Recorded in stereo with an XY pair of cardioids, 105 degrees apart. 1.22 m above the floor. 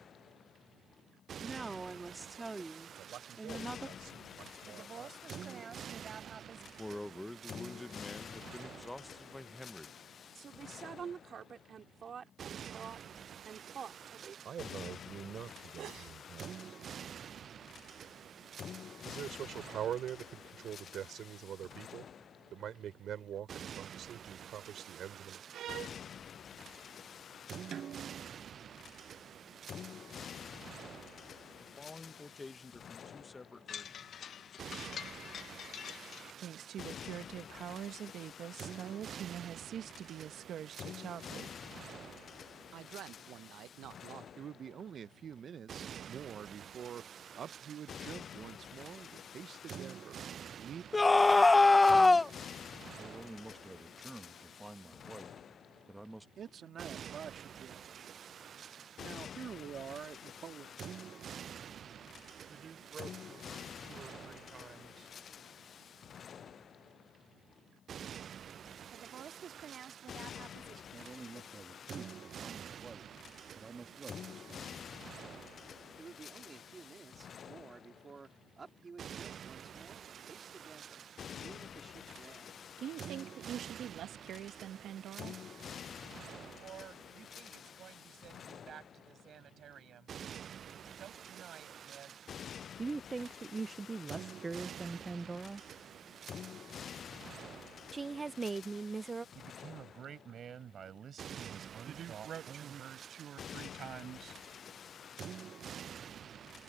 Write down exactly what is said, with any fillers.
Now I must tell you, in another... The divorce was pronounced without opposition. Moreover, the wounded man had been exhausted by hemorrhage. So they sat on the carpet and thought and thought and thought. I advise you not to go to the Is there a special power there that could control the destinies of other people? That might make men walk unconsciously to accomplish the ends of them? The following quotations are from two separate versions. Thanks to the curative powers of Apis, Scarlatina has ceased to be a scourge to childhood. I dreamt one night, not long. It would be only a few minutes more before up he would jump once more to face the gambler. Meet ah! I only must have returned to find my wife, but I must... It's a nice rush again. Now here we are at the poet. The Duke wrote two or three times. The divorce was pronounced without opposition. Not only must I return to find my wife, but I must write. It would be only a few minutes more before up he would jump once more, face the gambler, meet at the ship's rail. Do you think that you should be less curious than Pandora? Or do you think it's going to send you back to the sanitarium? Don't deny it, Ned. Do you think that you should be less curious than Pandora? She has made me miserable. He became a great man by listening to his unthought. The Duke wrote two or three times.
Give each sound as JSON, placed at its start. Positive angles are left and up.
{"t": 1.4, "sound": "a woman speaking", "azimuth_deg": -20}
{"t": 2.9, "sound": "a man speaking", "azimuth_deg": -65}
{"t": 4.7, "sound": "a woman speaking", "azimuth_deg": -40}
{"t": 6.8, "sound": "a man speaking", "azimuth_deg": 10}
{"t": 10.3, "sound": "a woman speaking", "azimuth_deg": -45}
{"t": 14.4, "sound": "a man speaking", "azimuth_deg": -50}
{"t": 15.8, "sound": "a sneeze", "azimuth_deg": -65}
{"t": 19.1, "sound": "a man speaking", "azimuth_deg": -60}
{"t": 25.5, "sound": "a violin", "azimuth_deg": -70}
{"t": 27.7, "sound": "a snare drum", "azimuth_deg": -55}
{"t": 31.6, "sound": "a man speaking", "azimuth_deg": 25}
{"t": 33.7, "sound": "a chime", "azimuth_deg": 55}
{"t": 36.4, "sound": "a woman speaking", "azimuth_deg": -60}
{"t": 42.7, "sound": "a man speaking", "azimuth_deg": -70}
{"t": 44.4, "sound": "a man speaking", "azimuth_deg": -50}
{"t": 50.9, "sound": "a scream", "azimuth_deg": 20}
{"t": 53.0, "sound": "a man speaking", "azimuth_deg": -5}
{"t": 56.4, "sound": "a man speaking", "azimuth_deg": -50}
{"t": 62.5, "sound": "a man speaking", "azimuth_deg": -40}
{"t": 68.9, "sound": "a woman speaking", "azimuth_deg": -50}
{"t": 70.9, "sound": "a man speaking", "azimuth_deg": -25}
{"t": 76.0, "sound": "a man speaking", "azimuth_deg": -30}
{"t": 82.8, "sound": "a woman speaking", "azimuth_deg": -65}
{"t": 86.6, "sound": "a woman speaking", "azimuth_deg": -55}
{"t": 92.8, "sound": "a woman speaking", "azimuth_deg": -20}
{"t": 97.9, "sound": "a woman speaking", "azimuth_deg": -25}
{"t": 99.3, "sound": "a man speaking", "azimuth_deg": -50}
{"t": 101.8, "sound": "a man speaking", "azimuth_deg": -55}